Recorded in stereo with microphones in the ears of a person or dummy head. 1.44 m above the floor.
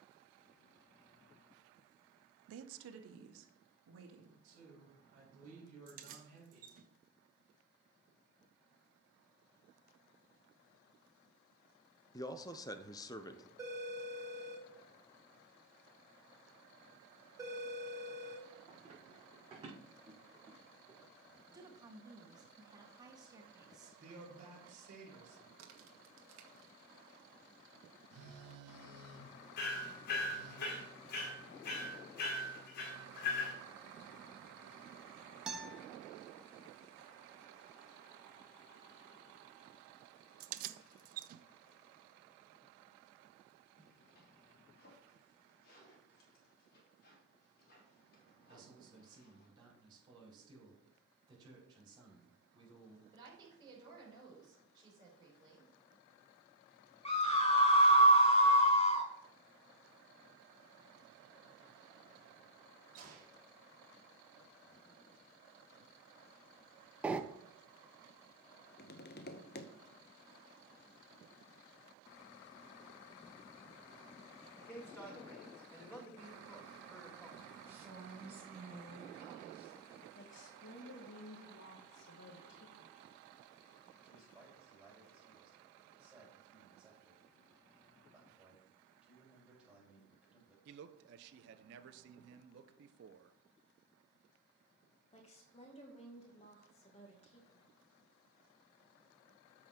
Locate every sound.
2.5 s a woman speaking: 70° right (ahead or behind), 0.6 m; by 4.3 s 80° right, 2 m
4.4 s a man speaking: 50° right (ahead or behind), 4 m
5.9 s keys jangling: 45° right (ahead or behind), 0.8 m
12.1 s a man speaking: 20° left (ahead or behind), 0.6 m
13.6 s a phone ringing: 20° right (ahead or behind), 2 m
18.7 s running footsteps: 30° right (ahead or behind), 4.5 m; by 21.0 s 10° right (ahead or behind), 4 m
21.5 s a woman speaking: 20° right (ahead or behind), 1.3 m
24.0 s a man speaking: 50° right (ahead or behind), 4 m
25.6 s a crack: 80° right, 1.5 m
28.1 s a phone buzzing: 80° right, 1.9 m
29.6 s hammering: 50° left (ahead or behind), 1.7 m
35.5 s a guitar: centre (ahead or behind), 1.2 m
40.4 s keys jangling: 45° right (ahead or behind), 0.6 m
43.8 s a zipper: 60° left (ahead or behind), 3 m
48.5 s a man speaking: 25° right (ahead or behind), 5 m
53.1 s a woman speaking: 20° right (ahead or behind), 5 m
57.0 s a scream: 30° left (ahead or behind), 1.3 m
63.0 s a gunshot: 50° right (ahead or behind), 4 m
67.0 s breathing: 5° right (ahead or behind), 0.5 m
68.8 s tapping: 45° left (ahead or behind), 0.7 m
74.6 s a man speaking: 10° left (ahead or behind), 2 m
77.7 s a woman speaking: 10° right (ahead or behind), 5.5 m
80.2 s a woman speaking: 60° left (ahead or behind), 1.4 m
84.0 s a man speaking: 5° right (ahead or behind), 5.5 m
90.7 s a man speaking: 65° right (ahead or behind), 0.9 m
95.1 s a woman speaking: 30° left (ahead or behind), 1.8 m